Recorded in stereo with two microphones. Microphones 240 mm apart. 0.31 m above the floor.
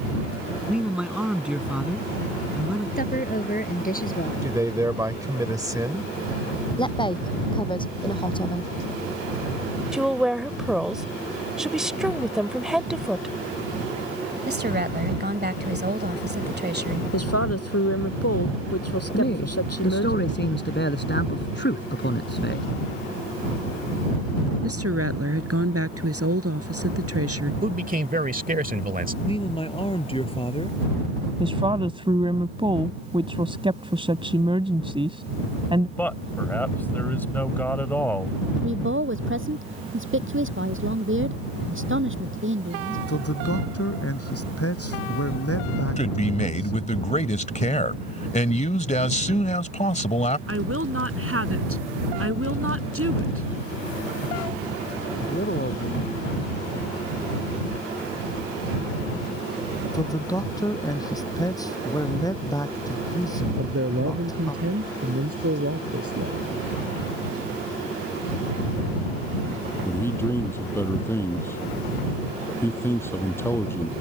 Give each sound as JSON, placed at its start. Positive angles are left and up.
{"t": 0.7, "sound": "a man speaking", "side_deg": -5}
{"t": 3.0, "sound": "a woman speaking", "side_deg": 35}
{"t": 4.4, "sound": "a man speaking", "side_deg": -15}
{"t": 6.8, "sound": "a woman speaking", "side_deg": 20}
{"t": 9.9, "sound": "a woman speaking", "side_deg": 0}
{"t": 14.4, "sound": "a woman speaking", "side_deg": -45}
{"t": 17.1, "sound": "a woman speaking", "side_deg": 80}
{"t": 19.1, "sound": "a man speaking", "side_deg": 50}
{"t": 24.6, "sound": "a woman speaking", "side_deg": -75}
{"t": 27.6, "sound": "a man speaking", "side_deg": -35}
{"t": 29.2, "sound": "a man speaking", "side_deg": 25}
{"t": 31.4, "sound": "a woman speaking", "side_deg": -20}
{"t": 36.0, "sound": "a man speaking", "side_deg": 10}
{"t": 38.6, "sound": "a woman speaking", "side_deg": -55}
{"t": 43.1, "sound": "a man speaking", "side_deg": 75}
{"t": 46.0, "sound": "a man speaking", "side_deg": 30}
{"t": 50.5, "sound": "a woman speaking", "side_deg": -65}
{"t": 55.3, "sound": "a woman speaking", "side_deg": 45}
{"t": 59.9, "sound": "a man speaking", "side_deg": 15}
{"t": 63.5, "sound": "a man speaking", "side_deg": -70}
{"t": 69.8, "sound": "a man speaking", "side_deg": 10}